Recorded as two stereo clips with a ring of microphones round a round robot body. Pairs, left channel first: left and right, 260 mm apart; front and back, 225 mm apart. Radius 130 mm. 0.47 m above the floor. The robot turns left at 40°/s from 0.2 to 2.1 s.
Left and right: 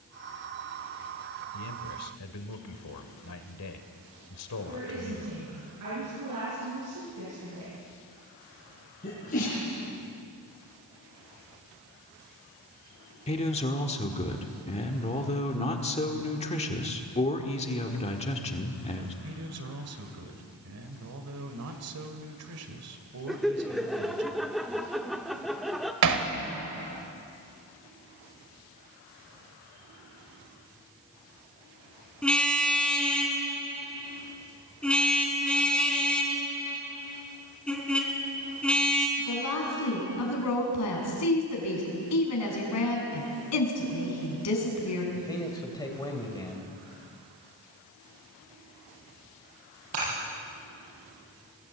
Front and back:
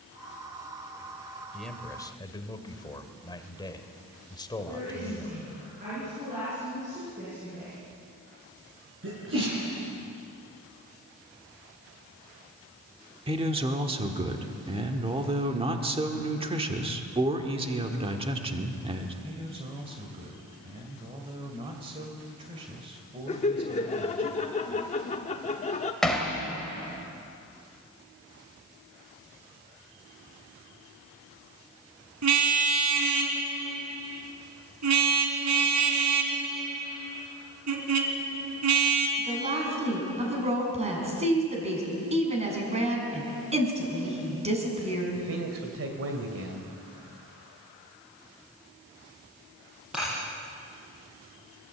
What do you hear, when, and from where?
1.5 s a man speaking: 90° left, 1.8 m; by 5.4 s 70° left, 1.8 m
4.7 s a woman speaking: 115° right, 7.5 m
9.0 s a sneeze: 150° left, 5.5 m
13.3 s a man speaking: 135° left, 1.5 m
19.2 s a man speaking: 115° right, 2 m
23.3 s laughter: straight ahead, 0.8 m
26.0 s hammering: 90° right, 2 m
32.2 s a car horn: 175° left, 2.5 m
39.2 s a woman speaking: 120° left, 5.5 m
45.1 s a man speaking: 165° left, 2 m
49.9 s breaking glass: 90° right, 9 m